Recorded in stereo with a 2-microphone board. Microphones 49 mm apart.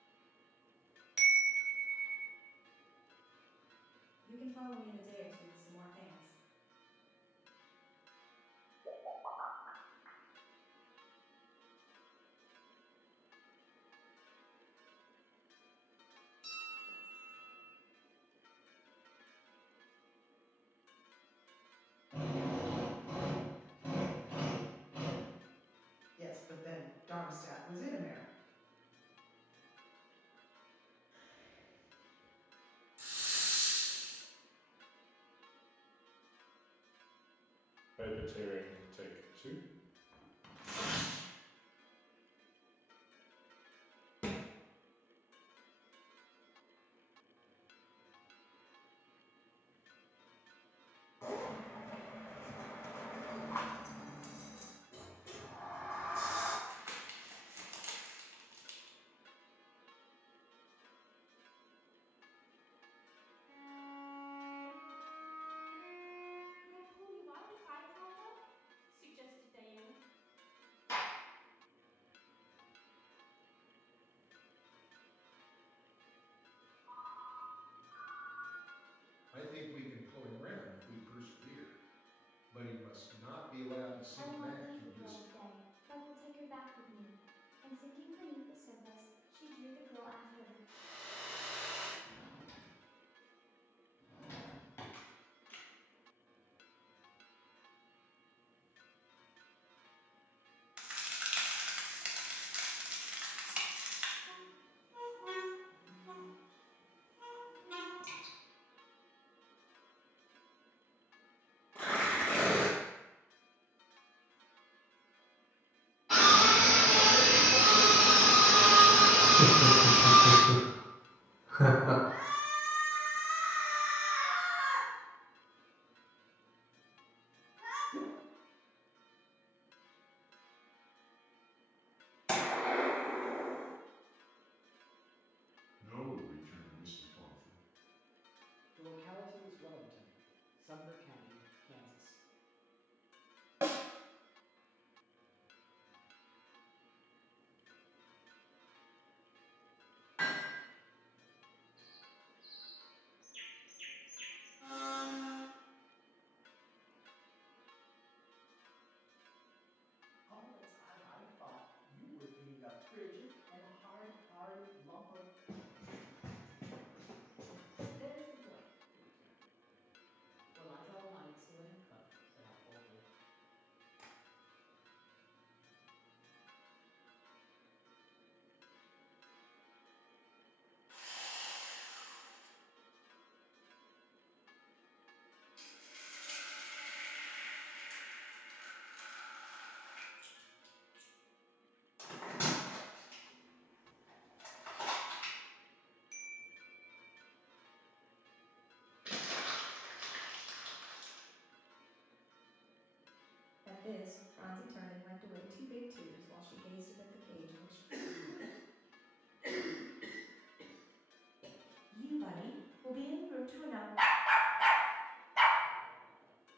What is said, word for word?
You can follow me in a day or two with some more things. Yes, but then Darmstadt was in America. Paper tearing, take two. You're pulling out the firefighter? Suggested Diana. I think we can pull him around if we persevere. But he must not be allowed to sink I won't back leave the girl this... today, but will take her back with me. And sinking beneath the surface, she drew the girl after her. No, returned Missus Pomfrey. The locality was Wellington, Sumner County, Kansas. All the time I thought you were being a frigid and hard-hearted lump of... There's the point, he returned. When I draw a line at stealing a cook, said I coldly. At this, Phronsie turned and went away two big twos while she gazed up at the cage in extreme relief. You, Bunny, will be in the room to announce...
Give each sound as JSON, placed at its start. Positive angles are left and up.
{"t": 1.2, "sound": "a chime", "side_deg": -5, "distance_m": 0.7}
{"t": 4.2, "sound": "a woman speaking", "side_deg": 30, "distance_m": 1.2}
{"t": 8.8, "sound": "a pop", "side_deg": 40, "distance_m": 1.5}
{"t": 16.4, "sound": "a bell", "side_deg": 10, "distance_m": 0.9}
{"t": 22.1, "sound": "a drill", "side_deg": 40, "distance_m": 1.7}
{"t": 26.2, "sound": "a woman speaking", "side_deg": 35, "distance_m": 1.6}
{"t": 31.1, "sound": "whispering", "side_deg": 45, "distance_m": 1.2}
{"t": 33.0, "sound": "a hiss", "side_deg": -50, "distance_m": 1.2}
{"t": 38.0, "sound": "tearing paper", "side_deg": 0, "distance_m": 0.7}
{"t": 44.2, "sound": "a thud", "side_deg": 35, "distance_m": 1.0}
{"t": 51.2, "sound": "a zipper", "side_deg": 75, "distance_m": 0.6}
{"t": 54.9, "sound": "a sliding door", "side_deg": 65, "distance_m": 1.6}
{"t": 56.6, "sound": "crumpling", "side_deg": -65, "distance_m": 0.6}
{"t": 63.5, "sound": "a violin", "side_deg": -65, "distance_m": 0.6}
{"t": 66.6, "sound": "a woman speaking", "side_deg": 10, "distance_m": 1.2}
{"t": 70.9, "sound": "a gunshot", "side_deg": 70, "distance_m": 1.0}
{"t": 76.9, "sound": "a ringtone", "side_deg": -35, "distance_m": 0.7}
{"t": 79.3, "sound": "a man speaking", "side_deg": 30, "distance_m": 1.5}
{"t": 84.2, "sound": "a woman speaking", "side_deg": 0, "distance_m": 1.4}
{"t": 90.7, "sound": "a hair dryer", "side_deg": 30, "distance_m": 1.7}
{"t": 92.0, "sound": "a drawer", "side_deg": 65, "distance_m": 0.9}
{"t": 94.9, "sound": "a camera shutter", "side_deg": 40, "distance_m": 0.7}
{"t": 100.8, "sound": "a crack", "side_deg": -20, "distance_m": 0.5}
{"t": 104.3, "sound": "a squeak", "side_deg": -35, "distance_m": 0.6}
{"t": 108.0, "sound": "dripping", "side_deg": 55, "distance_m": 1.7}
{"t": 111.8, "sound": "tearing paper", "side_deg": 35, "distance_m": 1.3}
{"t": 116.1, "sound": "a scream", "side_deg": 0, "distance_m": 1.9}
{"t": 119.4, "sound": "laughter", "side_deg": 0, "distance_m": 0.9}
{"t": 122.0, "sound": "a shout", "side_deg": -35, "distance_m": 1.8}
{"t": 127.9, "sound": "a whoosh", "side_deg": -25, "distance_m": 0.6}
{"t": 132.3, "sound": "a gunshot", "side_deg": 20, "distance_m": 0.9}
{"t": 135.8, "sound": "a man speaking", "side_deg": -15, "distance_m": 1.7}
{"t": 138.8, "sound": "a man speaking", "side_deg": -25, "distance_m": 0.8}
{"t": 143.6, "sound": "a snare drum", "side_deg": -60, "distance_m": 0.5}
{"t": 150.2, "sound": "hammering", "side_deg": 45, "distance_m": 1.6}
{"t": 151.8, "sound": "a bird", "side_deg": -20, "distance_m": 0.8}
{"t": 154.6, "sound": "a blender", "side_deg": -40, "distance_m": 1.2}
{"t": 160.3, "sound": "a man speaking", "side_deg": 60, "distance_m": 2.0}
{"t": 165.5, "sound": "running footsteps", "side_deg": 50, "distance_m": 1.3}
{"t": 168.0, "sound": "a woman speaking", "side_deg": 25, "distance_m": 1.1}
{"t": 170.6, "sound": "a woman speaking", "side_deg": 10, "distance_m": 1.3}
{"t": 174.0, "sound": "tapping", "side_deg": -20, "distance_m": 1.1}
{"t": 180.9, "sound": "sawing", "side_deg": 40, "distance_m": 1.1}
{"t": 185.6, "sound": "frying", "side_deg": 15, "distance_m": 0.7}
{"t": 190.2, "sound": "a crack", "side_deg": 50, "distance_m": 1.3}
{"t": 192.0, "sound": "a bell", "side_deg": 55, "distance_m": 1.9}
{"t": 196.1, "sound": "a chime", "side_deg": -10, "distance_m": 0.7}
{"t": 199.1, "sound": "crumpling", "side_deg": -25, "distance_m": 0.8}
{"t": 203.7, "sound": "a woman speaking", "side_deg": -35, "distance_m": 1.0}
{"t": 207.9, "sound": "a cough", "side_deg": -25, "distance_m": 1.0}
{"t": 211.9, "sound": "a woman speaking", "side_deg": -15, "distance_m": 1.4}
{"t": 214.0, "sound": "a dog barking", "side_deg": 10, "distance_m": 0.6}